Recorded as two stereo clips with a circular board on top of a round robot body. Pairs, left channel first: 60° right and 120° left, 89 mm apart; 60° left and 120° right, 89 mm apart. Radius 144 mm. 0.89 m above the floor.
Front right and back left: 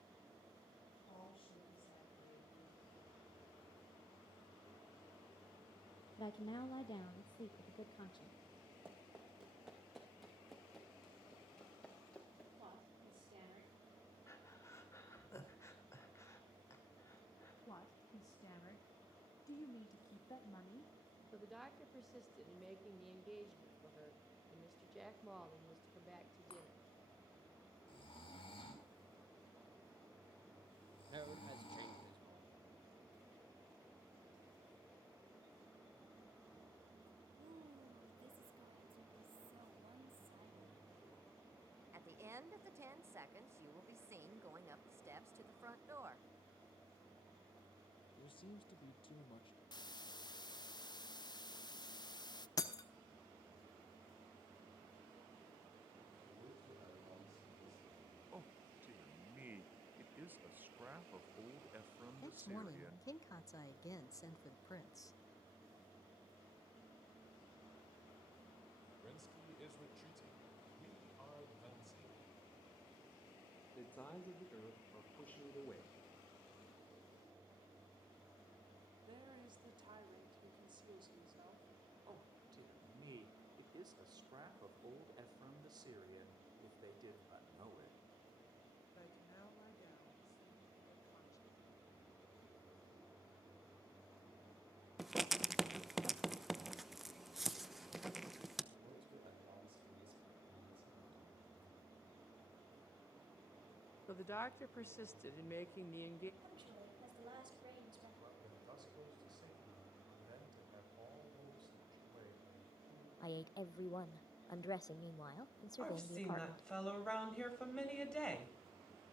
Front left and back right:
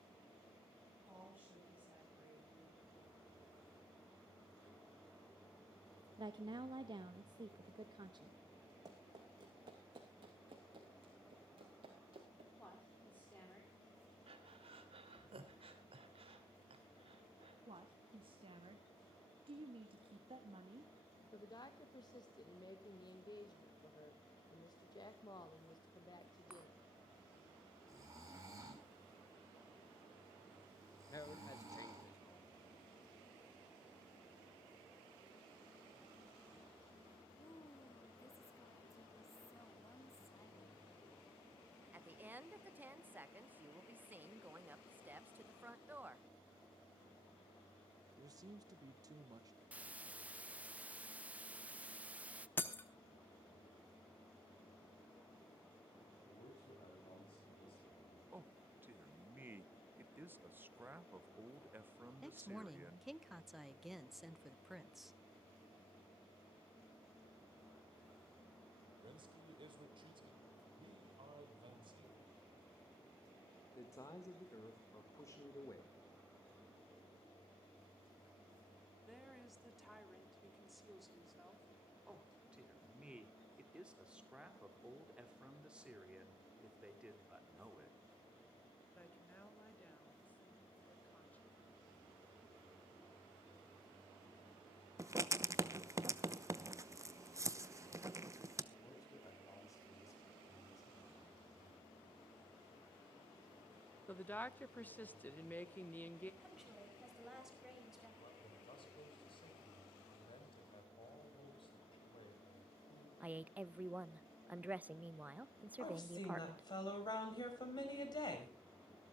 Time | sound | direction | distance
1.0 | a woman speaking | 50° right | 7.5 m
6.2 | a woman speaking | 90° right | 1.0 m
8.8 | running footsteps | 165° right | 3 m
12.6 | a woman speaking | 130° left | 4 m
14.3 | breathing | 120° right | 3 m
17.7 | a woman speaking | 110° right | 1.6 m
21.3 | a woman speaking | 30° left | 1.5 m
26.5 | a chime | 40° right | 4 m
27.9 | snoring | 70° right | 5 m
31.1 | a man speaking | 105° left | 0.6 m
37.4 | a woman speaking | 115° left | 2 m
41.9 | a woman speaking | 175° left | 1.0 m
48.2 | a man speaking | 75° right | 0.6 m
49.7 | a hiss | 50° right | 0.7 m
52.6 | breaking glass | 10° right | 1.0 m
56.3 | a man speaking | 85° left | 6.5 m
58.3 | a man speaking | straight behind | 0.8 m
62.2 | a woman speaking | 35° right | 0.9 m
69.0 | a man speaking | 150° right | 4 m
73.8 | a man speaking | 10° left | 1.7 m
79.0 | a woman speaking | 150° left | 2 m
82.1 | a man speaking | 160° left | 2.5 m
88.9 | a woman speaking | 10° right | 2.5 m
95.0 | writing | 155° right | 1.2 m
98.7 | a man speaking | 115° left | 6 m
104.1 | a woman speaking | 5° right | 1.1 m
106.4 | a woman speaking | 155° left | 5.5 m
108.2 | a man speaking | 80° left | 5 m
113.2 | a woman speaking | 55° right | 0.6 m
115.8 | a woman speaking | 20° left | 5 m